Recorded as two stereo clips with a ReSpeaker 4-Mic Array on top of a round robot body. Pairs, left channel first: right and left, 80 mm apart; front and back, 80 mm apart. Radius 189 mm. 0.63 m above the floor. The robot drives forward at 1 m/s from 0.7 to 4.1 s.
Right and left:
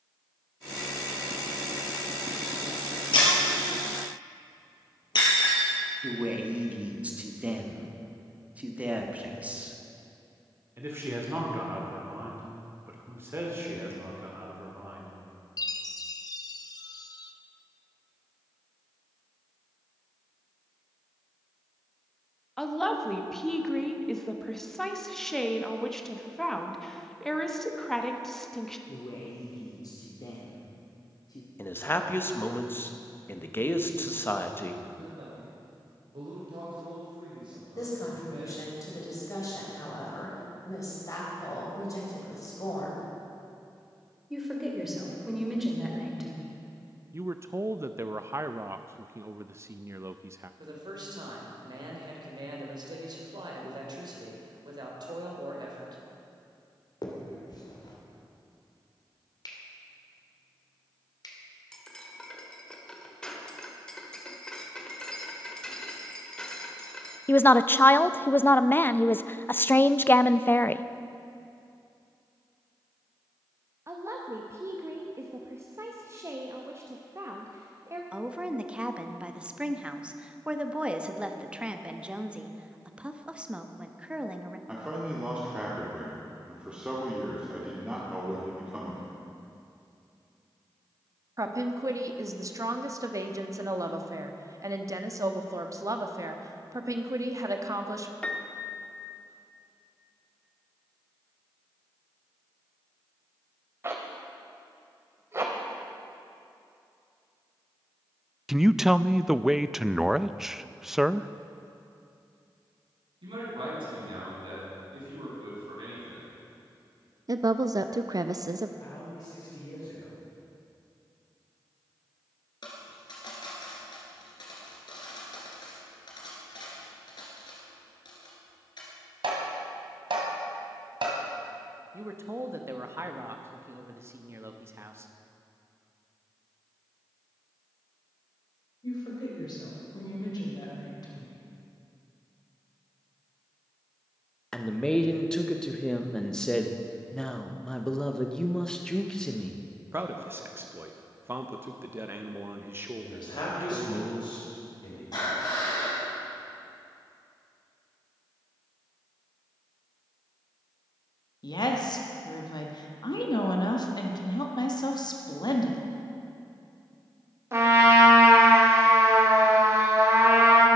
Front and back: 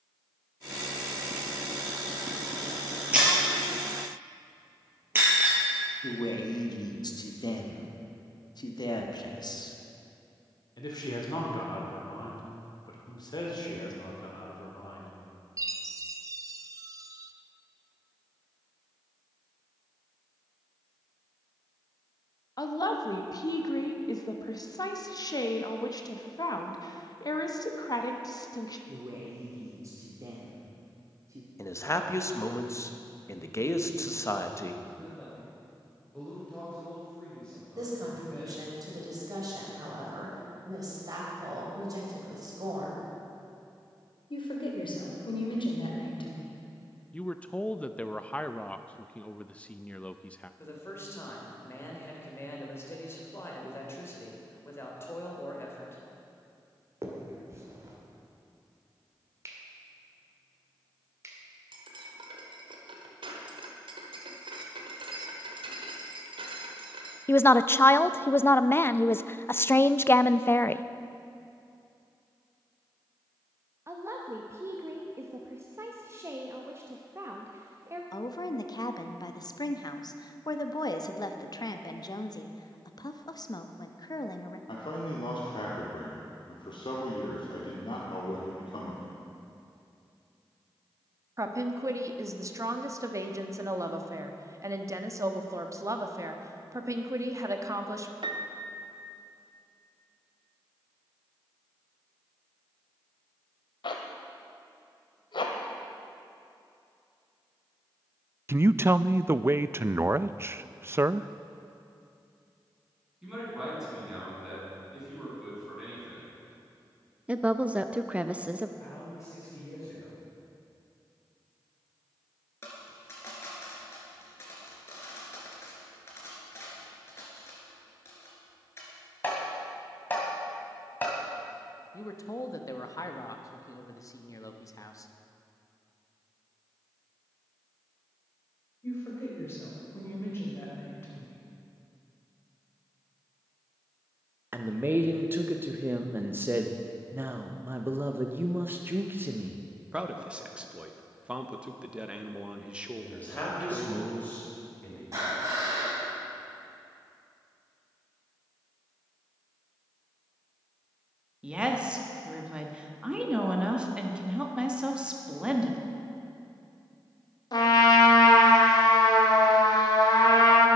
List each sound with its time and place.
3.1 s breaking glass: 105° right, 4 m; by 5.6 s 115° right, 4.5 m
6.0 s a man speaking: 20° left, 2 m
10.8 s a man speaking: 30° left, 3 m
15.6 s a chime: 130° right, 0.7 m
22.6 s a woman speaking: 5° right, 1.7 m
28.9 s a man speaking: 130° right, 2 m
31.6 s a man speaking: 40° right, 1.3 m
35.0 s a man speaking: 80° left, 3 m
37.8 s a woman speaking: 140° right, 4 m
44.3 s a woman speaking: straight ahead, 2.5 m
47.1 s a man speaking: 65° left, 0.7 m
50.6 s a man speaking: 60° left, 3 m
57.0 s a finger snap: 125° right, 2.5 m
61.7 s cutlery clinking: 170° right, 1.8 m
67.3 s a woman speaking: 40° right, 0.6 m
73.9 s a woman speaking: 135° left, 1.3 m
78.1 s a woman speaking: 15° left, 1.3 m
84.7 s a man speaking: 15° left, 2 m
91.4 s a woman speaking: 135° left, 1.4 m
98.2 s a piano: 165° right, 1.3 m
103.8 s a zipper: 30° left, 0.9 m
108.5 s a man speaking: 170° left, 0.5 m
113.2 s a man speaking: 95° left, 7 m
117.3 s a woman speaking: 110° left, 0.7 m
118.8 s a man speaking: 50° right, 4.5 m
122.6 s a dropped coin: 60° right, 2.5 m
129.2 s tapping: 70° left, 2 m
131.9 s a man speaking: 35° left, 1.3 m
138.8 s a woman speaking: 60° right, 4.5 m
144.5 s a man speaking: 160° right, 1.1 m
149.9 s a man speaking: 115° left, 1.2 m
153.1 s a man speaking: 70° right, 4.5 m
155.1 s breathing: 125° right, 5.5 m
161.4 s a woman speaking: 105° right, 1.6 m
167.5 s a trumpet: 35° left, 2.5 m